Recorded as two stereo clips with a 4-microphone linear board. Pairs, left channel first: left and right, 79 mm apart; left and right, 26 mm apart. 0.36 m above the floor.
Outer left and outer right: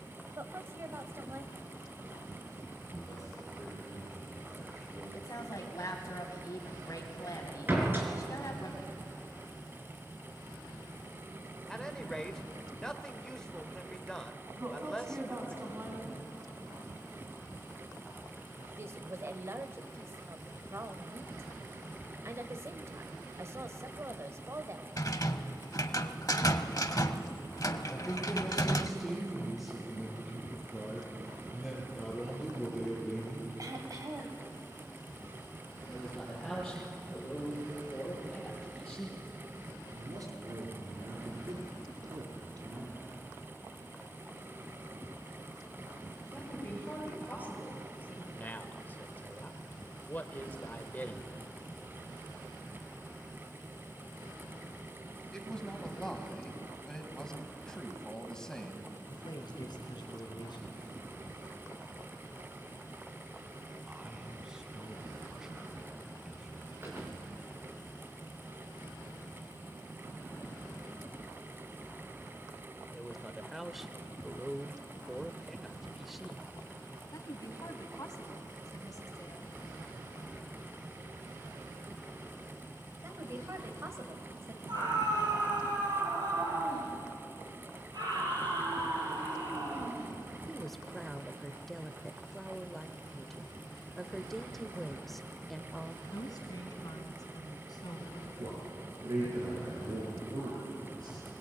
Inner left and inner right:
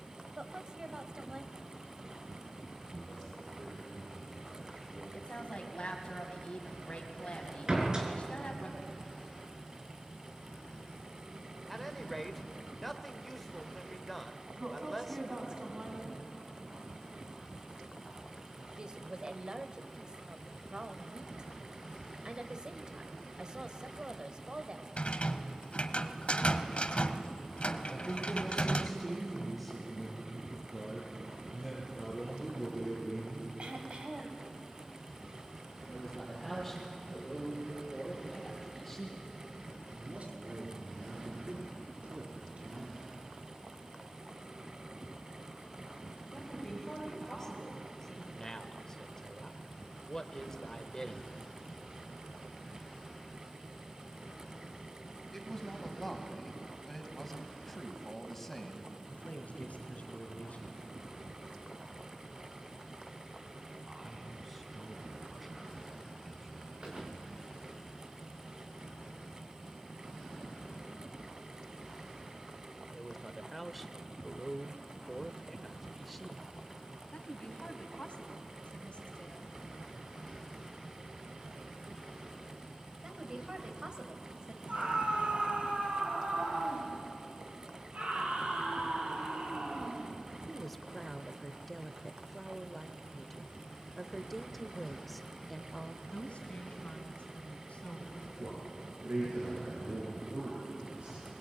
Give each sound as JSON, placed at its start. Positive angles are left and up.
{"t": 0.3, "sound": "a woman speaking", "side_deg": -35, "distance_m": 1.5}
{"t": 2.9, "sound": "a man speaking", "side_deg": -10, "distance_m": 7.0}
{"t": 5.1, "sound": "a woman speaking", "side_deg": 45, "distance_m": 3.0}
{"t": 7.7, "sound": "a door slam", "side_deg": -30, "distance_m": 3.5}
{"t": 11.7, "sound": "a man speaking", "side_deg": 10, "distance_m": 1.2}
{"t": 14.6, "sound": "a woman speaking", "side_deg": -30, "distance_m": 3.5}
{"t": 18.7, "sound": "a woman speaking", "side_deg": -40, "distance_m": 1.3}
{"t": 25.0, "sound": "a rattle", "side_deg": 55, "distance_m": 0.9}
{"t": 27.9, "sound": "a man speaking", "side_deg": 0, "distance_m": 8.0}
{"t": 33.6, "sound": "throat clearing", "side_deg": -55, "distance_m": 2.5}
{"t": 35.9, "sound": "a man speaking", "side_deg": 5, "distance_m": 9.5}
{"t": 39.9, "sound": "a man speaking", "side_deg": -60, "distance_m": 5.0}
{"t": 46.3, "sound": "a woman speaking", "side_deg": 20, "distance_m": 8.0}
{"t": 48.4, "sound": "a man speaking", "side_deg": 25, "distance_m": 1.4}
{"t": 55.3, "sound": "a man speaking", "side_deg": 10, "distance_m": 2.5}
{"t": 59.1, "sound": "a man speaking", "side_deg": 80, "distance_m": 4.0}
{"t": 63.9, "sound": "a man speaking", "side_deg": -10, "distance_m": 3.0}
{"t": 66.8, "sound": "a thud", "side_deg": -30, "distance_m": 4.5}
{"t": 72.9, "sound": "a man speaking", "side_deg": 0, "distance_m": 0.8}
{"t": 77.1, "sound": "a woman speaking", "side_deg": 55, "distance_m": 3.0}
{"t": 83.0, "sound": "a woman speaking", "side_deg": -40, "distance_m": 2.0}
{"t": 84.7, "sound": "a scream", "side_deg": -65, "distance_m": 8.0}
{"t": 90.5, "sound": "a woman speaking", "side_deg": 5, "distance_m": 0.9}
{"t": 96.0, "sound": "a woman speaking", "side_deg": 60, "distance_m": 3.5}
{"t": 98.4, "sound": "a man speaking", "side_deg": -55, "distance_m": 5.5}